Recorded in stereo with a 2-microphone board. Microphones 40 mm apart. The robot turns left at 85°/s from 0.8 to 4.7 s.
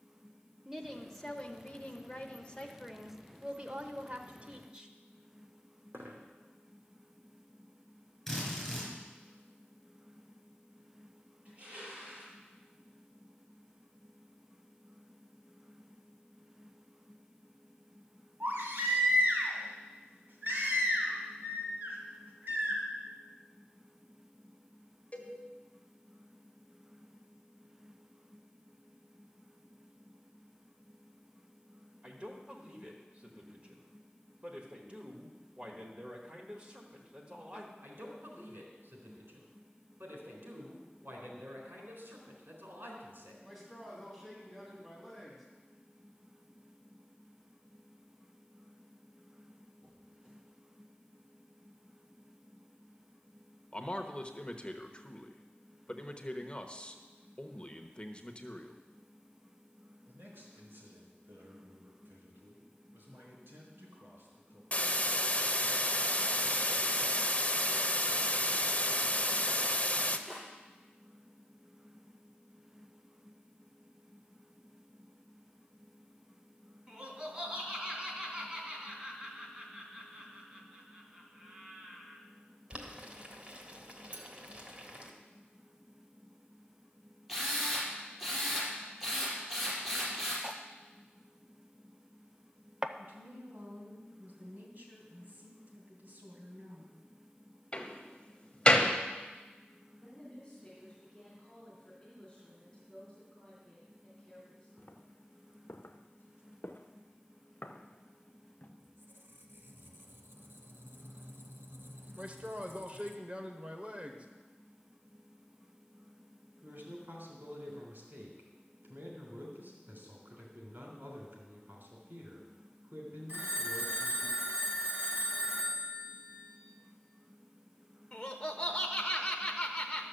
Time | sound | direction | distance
0.7 | a woman speaking | 160° right | 0.9 m
5.9 | a dropped coin | 70° right (ahead or behind) | 2.5 m
8.3 | a drill | centre (ahead or behind) | 5 m
11.4 | crushing | 35° right (ahead or behind) | 5.5 m
18.4 | a baby crying | 75° right (ahead or behind) | 2.5 m
25.1 | a cowbell | 35° left (ahead or behind) | 1.8 m
32.0 | a man speaking | 35° right (ahead or behind) | 1.5 m
37.8 | a man speaking | 70° right (ahead or behind) | 3.5 m
43.4 | a man speaking | 10° right (ahead or behind) | 3 m
49.8 | a squeak | 20° right (ahead or behind) | 4.5 m
53.7 | a man speaking | 30° left (ahead or behind) | 0.9 m
60.1 | a man speaking | 75° right (ahead or behind) | 4 m
64.7 | a hiss | 40° left (ahead or behind) | 0.7 m
70.3 | a snare drum | centre (ahead or behind) | 7 m
76.9 | laughter | 25° right (ahead or behind) | 3 m
82.7 | boiling | 35° right (ahead or behind) | 1.5 m
84.1 | a clink | 45° right (ahead or behind) | 1.6 m
87.3 | a drill | 10° right (ahead or behind) | 4.5 m
90.4 | cutlery clinking | 20° right (ahead or behind) | 0.6 m
93.0 | a woman speaking | 55° right (ahead or behind) | 3.5 m
97.7 | a door slam | 25° left (ahead or behind) | 1.2 m
100.0 | a woman speaking | 5° left (ahead or behind) | 3 m
104.8 | footsteps | 50° left (ahead or behind) | 1.3 m
108.8 | a squeak | 75° right (ahead or behind) | 1.2 m
112.2 | a man speaking | 30° right (ahead or behind) | 1.0 m
116.6 | a man speaking | 70° right (ahead or behind) | 3.5 m
123.3 | a phone ringing | 65° right (ahead or behind) | 1.9 m
128.1 | laughter | 25° left (ahead or behind) | 1.0 m